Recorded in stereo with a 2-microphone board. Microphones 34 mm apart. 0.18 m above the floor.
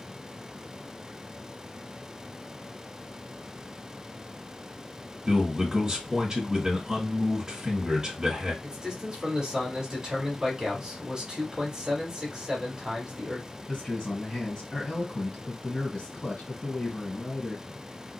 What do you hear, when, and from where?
5.3 s a man speaking: 15° right (ahead or behind), 1.9 m
8.6 s a man speaking: 20° right (ahead or behind), 1.2 m
13.7 s a man speaking: 30° left (ahead or behind), 1.7 m